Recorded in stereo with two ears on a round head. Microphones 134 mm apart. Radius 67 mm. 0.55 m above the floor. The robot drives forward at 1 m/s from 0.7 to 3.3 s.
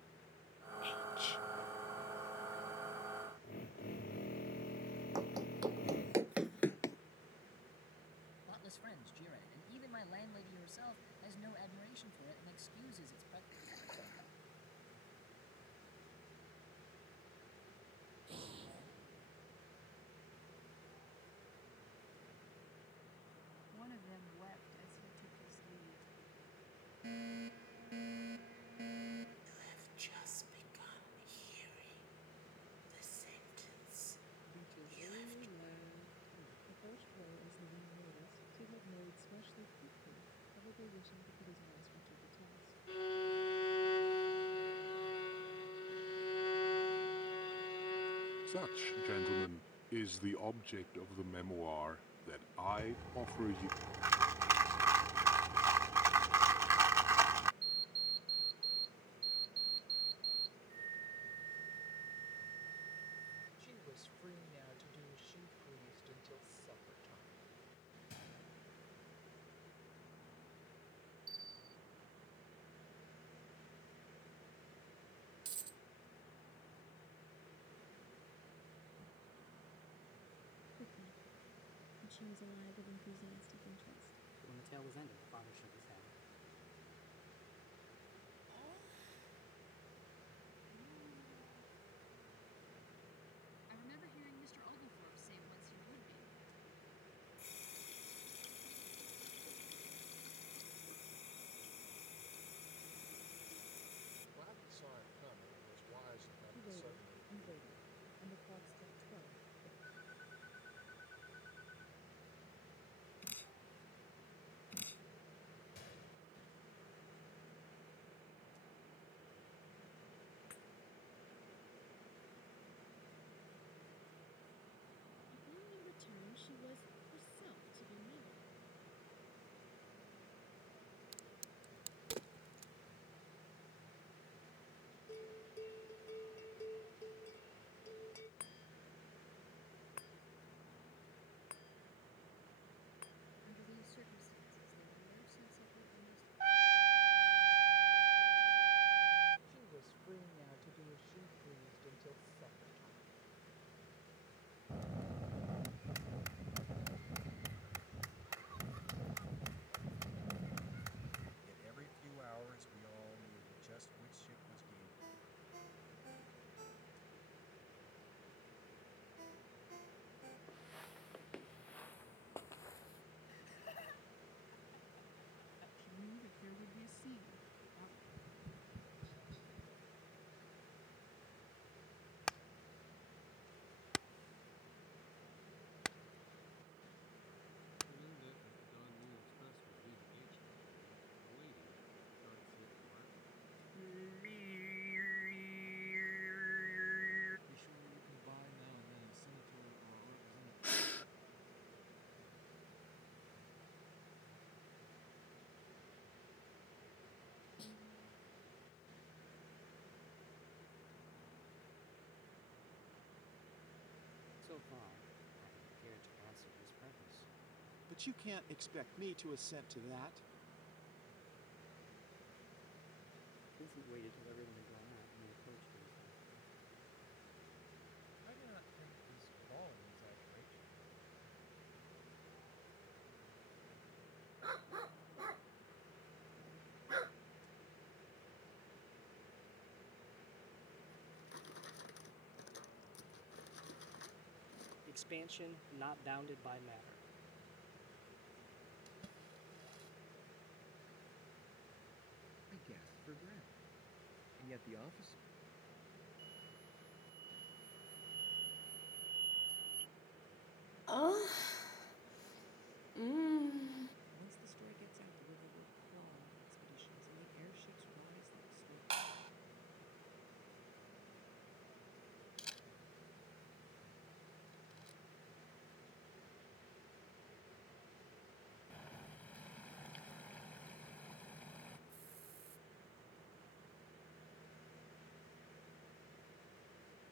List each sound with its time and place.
0.8 s whispering: 45° left (ahead or behind); by 1.5 s 55° left (ahead or behind)
3.4 s a drill: 65° left (ahead or behind)
5.2 s running footsteps: 25° right (ahead or behind); by 7.0 s 25° left (ahead or behind)
8.5 s a man speaking: 75° left (ahead or behind)
13.5 s a splash: 20° left (ahead or behind)
18.3 s an explosion: 40° right (ahead or behind)
23.7 s a woman speaking: 20° left (ahead or behind)
27.0 s a fire alarm: 70° right (ahead or behind)
29.5 s whispering: 60° right (ahead or behind)
34.5 s a woman speaking: 70° left (ahead or behind)
36.7 s a woman speaking: 50° left (ahead or behind)
42.9 s a violin: 35° left (ahead or behind)
48.5 s a man speaking: 10° left (ahead or behind)
52.7 s a rattle: 20° right (ahead or behind)
57.6 s an alarm clock: 35° right (ahead or behind)
60.7 s a flute: 50° right (ahead or behind)
63.6 s a woman speaking: centre (ahead or behind)
68.1 s a gunshot: 65° left (ahead or behind)
71.3 s a bell: 65° right (ahead or behind)
75.5 s a dropped coin: 30° right (ahead or behind)
79.0 s a whoosh: 35° right (ahead or behind)
80.8 s a woman speaking: 45° left (ahead or behind)
84.4 s a man speaking: 35° left (ahead or behind)
88.5 s laughter: 55° right (ahead or behind)
93.7 s a woman speaking: 80° left
97.4 s a running tap: 45° left (ahead or behind)
104.4 s a man speaking: 40° right (ahead or behind)
106.5 s a woman speaking: 20° left (ahead or behind)
109.8 s a phone ringing: 10° left (ahead or behind)
113.2 s dripping: 10° left (ahead or behind)
115.8 s a gunshot: 65° left (ahead or behind)
120.5 s breaking glass: 65° left (ahead or behind)
125.3 s a woman speaking: 35° left (ahead or behind)
131.1 s a crack: 40° right (ahead or behind)
135.1 s a bell: 20° left (ahead or behind)
138.4 s a chime: 60° left (ahead or behind)
143.4 s a woman speaking: 80° left
146.4 s a trumpet: 55° right (ahead or behind)
149.5 s a woman speaking: centre (ahead or behind)
154.7 s a bell: 20° right (ahead or behind)
161.4 s a man speaking: 5° right (ahead or behind)
165.0 s a ringtone: 50° right (ahead or behind)
170.5 s footsteps: 5° right (ahead or behind); by 173.0 s 25° left (ahead or behind)
173.3 s laughter: 50° left (ahead or behind)
175.8 s a woman speaking: 55° left (ahead or behind)
178.1 s tapping: 80° right
182.3 s hammering: 5° left (ahead or behind)
187.9 s a man speaking: 35° left (ahead or behind)
193.8 s singing: 5° left (ahead or behind)
197.5 s a man speaking: 65° right (ahead or behind)
200.6 s breathing: 15° left (ahead or behind)
207.6 s a snare drum: 35° left (ahead or behind)
214.4 s a man speaking: 20° right (ahead or behind)
217.9 s a man speaking: 30° right (ahead or behind)
223.6 s a man speaking: 50° left (ahead or behind)
228.2 s a man speaking: 70° left (ahead or behind)
234.4 s a dog barking: 30° right (ahead or behind)
240.9 s a drawer: 85° left
244.9 s a man speaking: 45° right (ahead or behind)
248.9 s a splash: 35° right (ahead or behind)
252.5 s a man speaking: 10° right (ahead or behind)
256.2 s an explosion: 65° right (ahead or behind)
260.9 s laughter: 25° left (ahead or behind)
264.1 s a woman speaking: 80° right
268.9 s a clap: 40° right (ahead or behind)
272.4 s a camera shutter: 5° left (ahead or behind)
278.7 s boiling: 10° left (ahead or behind)
281.9 s a hiss: 80° right